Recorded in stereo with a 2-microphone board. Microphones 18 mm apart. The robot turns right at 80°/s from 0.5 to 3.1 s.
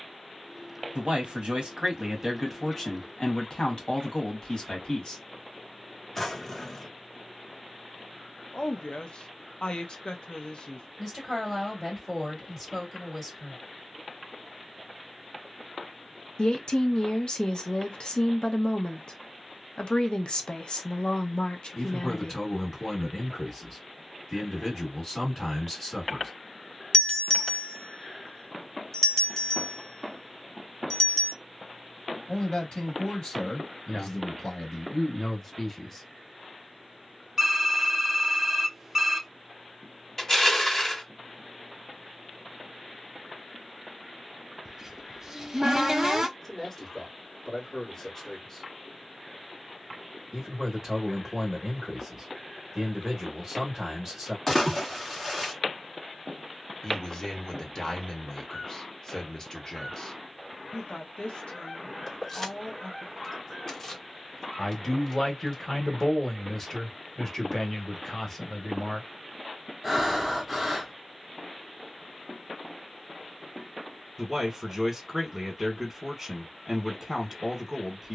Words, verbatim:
The wife rejoiced greatly at their good fortune, and would count all the gold piece by piece. Oh, yes, I expect her this evening. Mister Carlyle bent forward and spoke in a whisper. The eighteen years he has lived seem but a moment, a breathing space in the long march of Even humanity. Where the total employment increases, the individual sometimes suffers. Only about ten chords, sir, no. is the reply of the oud. No of the species. It's a nasty thought, but I've heard of such things. Even where the total employment increases, the individual sometimes suffers. He was in with the diamond makers, said Mister Jenks. He thought this time all up. I do like your kind of bowling, mister, Mister Benyon would constantly remark. The wife rejoiced greatly at their good fortune, and would count all the gold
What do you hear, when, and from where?
0.9 s a man speaking: 130° right, 1.2 m; by 5.2 s 45° left, 1.2 m
6.2 s a drawer: 20° left (ahead or behind), 0.8 m
8.5 s a woman speaking: 70° left (ahead or behind), 0.6 m
11.0 s a woman speaking: 10° left (ahead or behind), 1.6 m
16.4 s a woman speaking: 60° left (ahead or behind), 0.7 m
21.8 s a man speaking: 25° left (ahead or behind), 1.6 m
26.9 s a doorbell: 20° left (ahead or behind), 0.6 m
32.3 s a man speaking: 65° left (ahead or behind), 1.5 m
33.9 s a man speaking: 15° left (ahead or behind), 1.1 m
37.4 s typing on a keyboard: 25° right (ahead or behind), 1.1 m
40.2 s crushing: 35° left (ahead or behind), 1.2 m
44.6 s a cupboard door: 20° right (ahead or behind), 0.8 m
46.4 s a man speaking: 10° left (ahead or behind), 1.4 m
50.3 s a man speaking: 20° right (ahead or behind), 1.3 m
54.5 s a splash: 15° left (ahead or behind), 1.3 m
56.8 s a man speaking: 30° left (ahead or behind), 1.2 m
60.7 s a woman speaking: 85° left, 0.8 m
62.1 s keys jangling: 30° left (ahead or behind), 0.9 m
64.6 s a man speaking: 25° left (ahead or behind), 1.0 m
69.8 s breathing: 10° right (ahead or behind), 0.9 m
74.2 s a man speaking: 10° right (ahead or behind), 1.0 m